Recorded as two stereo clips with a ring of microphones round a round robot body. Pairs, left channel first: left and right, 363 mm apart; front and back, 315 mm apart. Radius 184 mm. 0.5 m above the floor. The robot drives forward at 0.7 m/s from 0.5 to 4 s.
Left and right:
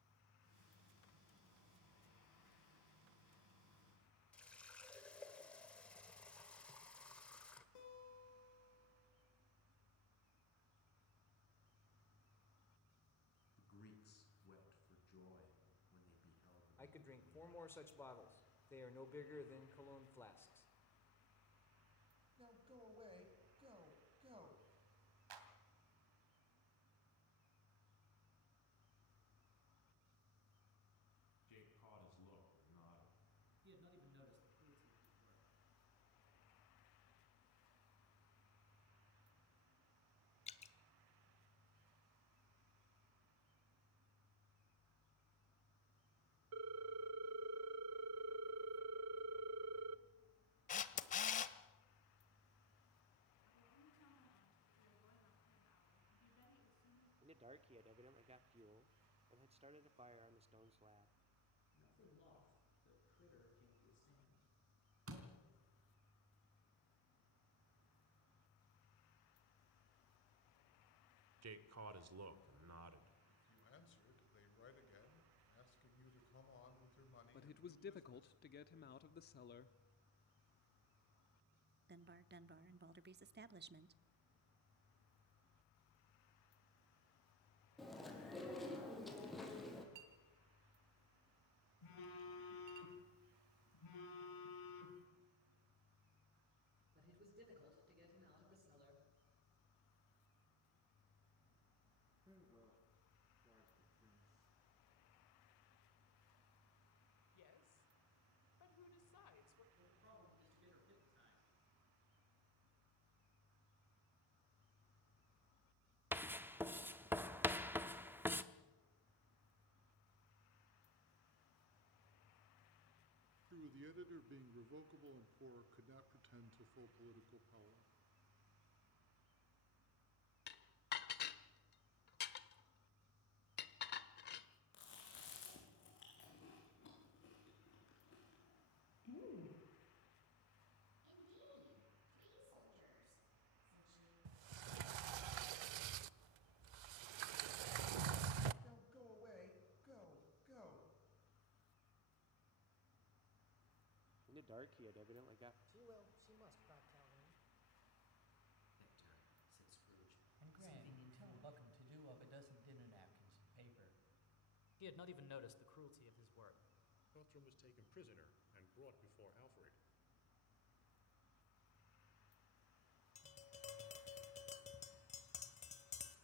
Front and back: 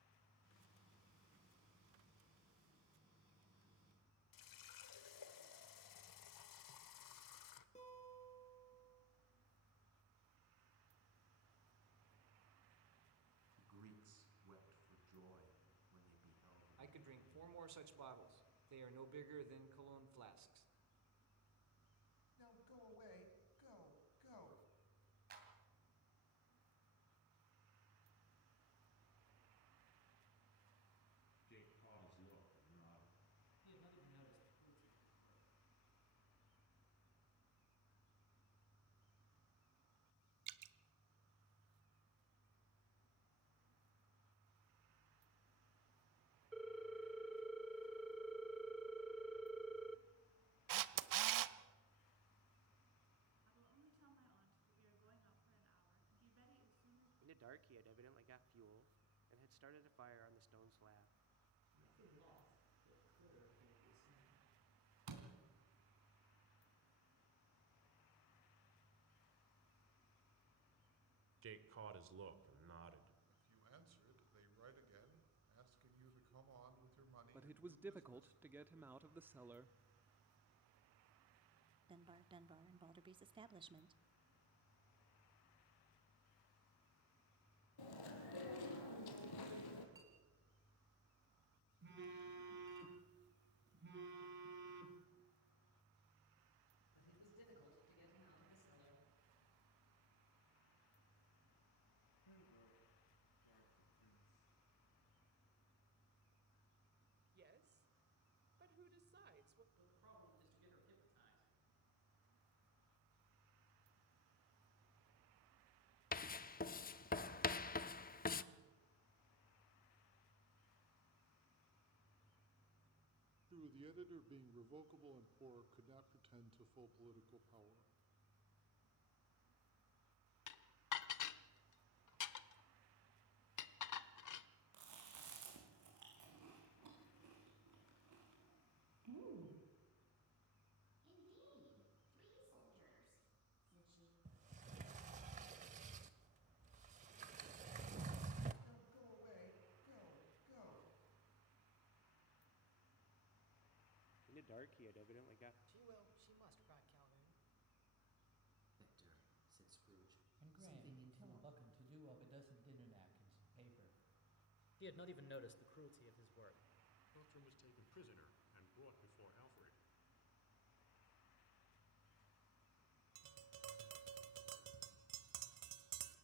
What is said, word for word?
Greeks wept for joy when they beheld him. I could drink four more such bottles. They are no bigger than cologne flasks. Now go away. Go, go. Jake caught his look and nodded. He had not even noticed the cruelty before. In the dark, he had evidently got fuel and had started a fire on the stone slab. Nothing lost, but Critter can't be seen. Jake caught his look and nodded. You answered, they write again, asking you to come on with your money. But it was difficult business. to get him out of the cellar. Dunbar, Dunbar, and Balderby's establishment. Yes, but who decides what the problem is to get her hypnotized? Who, the editor being revocable and poor, could not pretend to full political power. In the dark, he had evidently got... She will. She must crack Calvin. That time, said Scrooge. And granted, you will hook him to do of a dozen dinner napkins and paper. He had not even noticed the cruelty of his work. Beltram was taken prisoner and brought before Alfred.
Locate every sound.
4.3 s a running tap: 5° left, 1.3 m
7.8 s a guitar: 70° left, 5 m
13.6 s a man speaking: 155° left, 5.5 m
16.8 s a man speaking: 175° left, 2 m
22.4 s a man speaking: 15° right, 4 m
25.3 s a clap: 115° right, 2.5 m
31.5 s a man speaking: 55° left, 4.5 m
33.6 s a man speaking: 30° right, 5 m
40.5 s dripping: 160° left, 1.2 m
46.5 s a ringtone: 90° right, 0.9 m
50.7 s a camera shutter: 160° left, 1.2 m
53.5 s a woman speaking: 135° left, 6.5 m
57.2 s a man speaking: 160° right, 0.9 m
61.7 s a man speaking: 150° left, 9 m
65.1 s a door slam: 145° right, 3.5 m
71.4 s a man speaking: 130° right, 1.7 m
73.3 s a man speaking: 145° left, 3 m
77.3 s a man speaking: 105° left, 0.7 m
81.9 s a woman speaking: 120° right, 0.7 m
87.8 s chewing: straight ahead, 4 m
90.0 s a clink: 100° right, 3 m
91.8 s a phone buzzing: 125° left, 5 m
97.0 s a man speaking: 25° right, 8.5 m
102.2 s a man speaking: 10° right, 8.5 m
107.3 s a woman speaking: 125° left, 2.0 m
109.8 s a man speaking: 150° right, 9 m
116.1 s writing: 10° right, 0.8 m
123.5 s a man speaking: 120° right, 1.3 m
130.5 s dishes clattering: 25° left, 1.1 m
134.7 s chewing: 150° left, 7 m
141.0 s a woman speaking: 105° right, 5.5 m
144.2 s a sliding door: 110° right, 0.6 m
148.6 s a man speaking: straight ahead, 3.5 m
154.3 s a man speaking: 30° right, 0.7 m
155.7 s a man speaking: 170° right, 2.5 m
158.8 s a man speaking: 105° left, 5 m
160.4 s a man speaking: 105° right, 3 m
164.8 s a man speaking: 50° left, 1.9 m
167.1 s a man speaking: 30° left, 2.0 m
173.2 s tapping: 160° left, 1.8 m